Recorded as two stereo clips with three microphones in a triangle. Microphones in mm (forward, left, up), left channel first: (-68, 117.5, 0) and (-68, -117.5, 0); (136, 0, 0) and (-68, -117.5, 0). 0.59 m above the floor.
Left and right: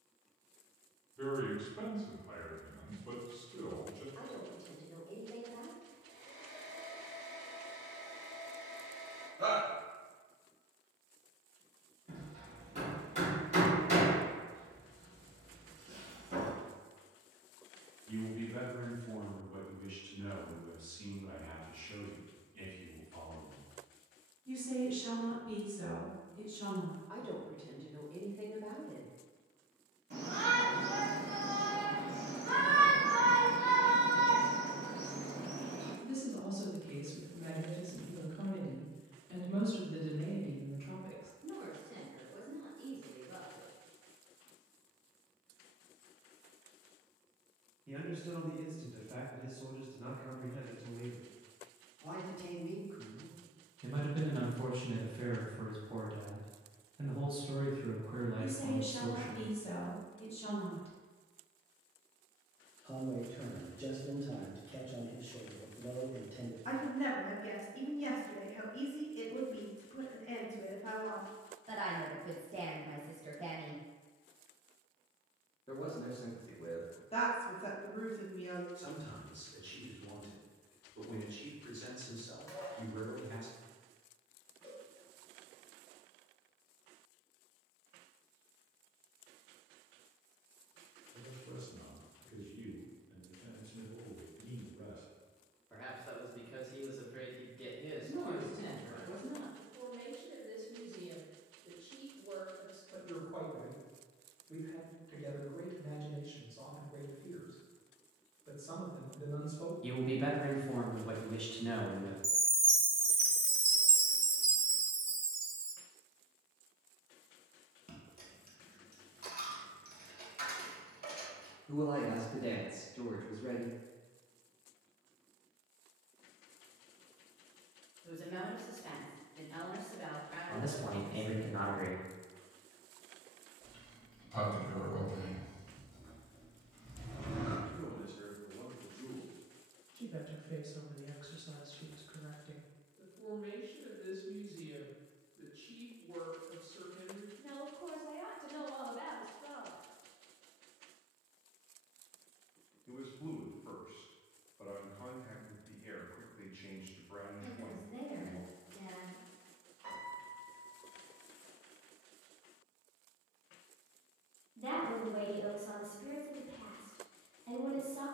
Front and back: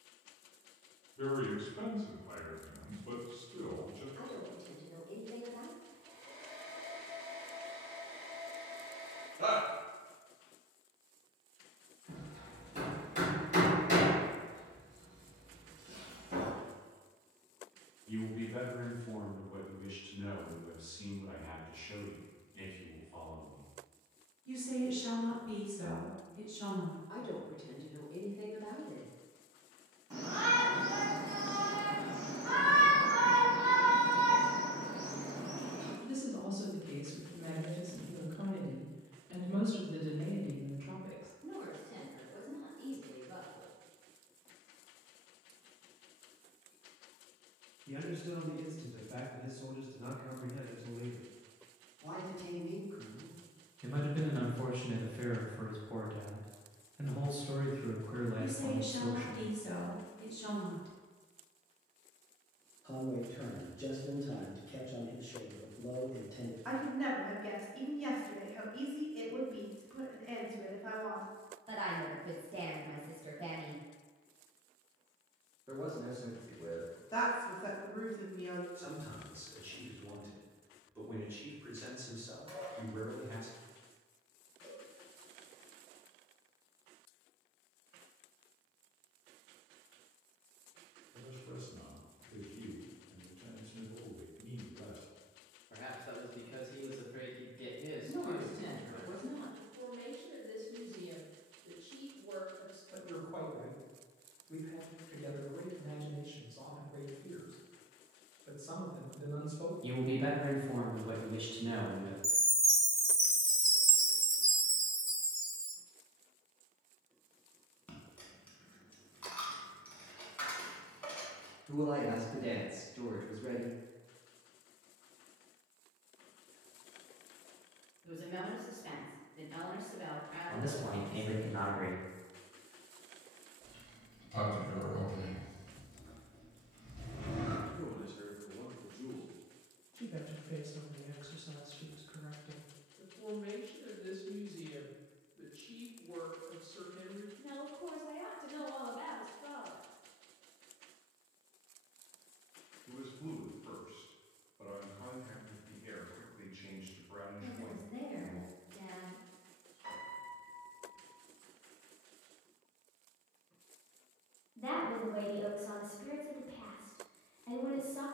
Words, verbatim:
Very expensive higher bands, but still just... I don't pretend to know anything about it. Ah! You will be better informed of what you wish to know when you have seen what I have to show you, if you will follow me. You say it shall not be so. It shall not. I don't pretend to know anything about it. This is also the case with the magnificent Leuconidin, and most of the Danaidin in the tropics. Nora's temper was not easily ruffled. He understood on the instant the fact that his soldiers did not comprehend until later. Why detain me, Colonel? It might have been an unfortunate affair for his poor dad, and the whole story threw a queer light on social. You say it shall not be so. It shall not. Conway turned just in time to catch on his shoulder a blow intended. I could never have guessed, even yesterday, how easy it would be to put an end to it if I wanted. But I never could stand my sister Fanny. There was no sympathy with. That's what set the roof in me on. Sometimes a chief is wanted, but when a chief presents himself, you rarely have to. First now, because you and Lieutenant Smith always mean the best. Perhaps that was because he was afraid he'd get his. Nora's temper was not. The formation of this museum, the chief work of... But you're quite right. We've had together great imaginations, often great fears. But some of them have been unspoken. You will be better informed of what you wish to know in the... Who will I ask to dance? George was ready. There was a moment of suspense, then Eleanor Sibel cried. On this point, Avery did not agree. How did your opening? Everyone is here for the wonderful jewels. She bent her face over the exercise she was correcting. The formation of this museum, the chief work of Sir Henry. Now, of course, I ought to know all about his father. It was blue at first, but on contact with the air quickly changed to brownish white. It was there, Dad. That was the way the oak saw the spirits of the past, and when it stopped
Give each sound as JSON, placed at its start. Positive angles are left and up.
{"t": 1.2, "sound": "a man speaking", "azimuth_deg": 5, "distance_m": 1.2}
{"t": 4.2, "sound": "a woman speaking", "azimuth_deg": 15, "distance_m": 0.9}
{"t": 5.8, "sound": "a hair dryer", "azimuth_deg": 130, "distance_m": 0.9}
{"t": 9.4, "sound": "a shout", "azimuth_deg": -150, "distance_m": 1.1}
{"t": 12.1, "sound": "hammering", "azimuth_deg": -125, "distance_m": 1.1}
{"t": 18.1, "sound": "a man speaking", "azimuth_deg": -50, "distance_m": 1.1}
{"t": 24.4, "sound": "a woman speaking", "azimuth_deg": -160, "distance_m": 1.6}
{"t": 27.1, "sound": "a woman speaking", "azimuth_deg": -15, "distance_m": 0.8}
{"t": 30.1, "sound": "a shout", "azimuth_deg": -80, "distance_m": 1.6}
{"t": 36.0, "sound": "a woman speaking", "azimuth_deg": -125, "distance_m": 1.5}
{"t": 41.4, "sound": "a woman speaking", "azimuth_deg": -75, "distance_m": 1.6}
{"t": 47.9, "sound": "a man speaking", "azimuth_deg": -165, "distance_m": 1.0}
{"t": 52.0, "sound": "a man speaking", "azimuth_deg": -170, "distance_m": 1.1}
{"t": 53.8, "sound": "a man speaking", "azimuth_deg": -75, "distance_m": 0.6}
{"t": 58.4, "sound": "a woman speaking", "azimuth_deg": 35, "distance_m": 0.8}
{"t": 62.8, "sound": "a man speaking", "azimuth_deg": -20, "distance_m": 0.9}
{"t": 66.7, "sound": "a woman speaking", "azimuth_deg": 115, "distance_m": 0.7}
{"t": 71.7, "sound": "a woman speaking", "azimuth_deg": -110, "distance_m": 0.6}
{"t": 75.7, "sound": "a man speaking", "azimuth_deg": 145, "distance_m": 0.7}
{"t": 77.1, "sound": "a woman speaking", "azimuth_deg": 80, "distance_m": 0.6}
{"t": 78.8, "sound": "a man speaking", "azimuth_deg": -70, "distance_m": 1.0}
{"t": 82.5, "sound": "dishes clattering", "azimuth_deg": 160, "distance_m": 0.7}
{"t": 84.6, "sound": "a cowbell", "azimuth_deg": 105, "distance_m": 0.6}
{"t": 91.1, "sound": "a man speaking", "azimuth_deg": -140, "distance_m": 1.4}
{"t": 95.7, "sound": "a man speaking", "azimuth_deg": 5, "distance_m": 0.7}
{"t": 98.1, "sound": "a woman speaking", "azimuth_deg": 55, "distance_m": 1.0}
{"t": 99.6, "sound": "a woman speaking", "azimuth_deg": -145, "distance_m": 1.0}
{"t": 102.9, "sound": "a man speaking", "azimuth_deg": -55, "distance_m": 1.4}
{"t": 109.8, "sound": "a man speaking", "azimuth_deg": 175, "distance_m": 0.6}
{"t": 112.2, "sound": "a chime", "azimuth_deg": -75, "distance_m": 1.7}
{"t": 117.9, "sound": "a dropped coin", "azimuth_deg": -50, "distance_m": 0.7}
{"t": 121.7, "sound": "a woman speaking", "azimuth_deg": 140, "distance_m": 0.8}
{"t": 128.0, "sound": "a woman speaking", "azimuth_deg": 180, "distance_m": 1.2}
{"t": 130.5, "sound": "a man speaking", "azimuth_deg": -120, "distance_m": 0.8}
{"t": 133.6, "sound": "a sliding door", "azimuth_deg": 5, "distance_m": 1.2}
{"t": 137.7, "sound": "a man speaking", "azimuth_deg": 15, "distance_m": 0.8}
{"t": 139.9, "sound": "a woman speaking", "azimuth_deg": -105, "distance_m": 0.6}
{"t": 143.0, "sound": "a woman speaking", "azimuth_deg": -65, "distance_m": 1.1}
{"t": 147.4, "sound": "a woman speaking", "azimuth_deg": 10, "distance_m": 0.6}
{"t": 152.9, "sound": "a man speaking", "azimuth_deg": 160, "distance_m": 0.9}
{"t": 157.4, "sound": "a woman speaking", "azimuth_deg": 55, "distance_m": 0.7}
{"t": 159.8, "sound": "a piano", "azimuth_deg": -165, "distance_m": 1.2}
{"t": 164.6, "sound": "a woman speaking", "azimuth_deg": -45, "distance_m": 0.7}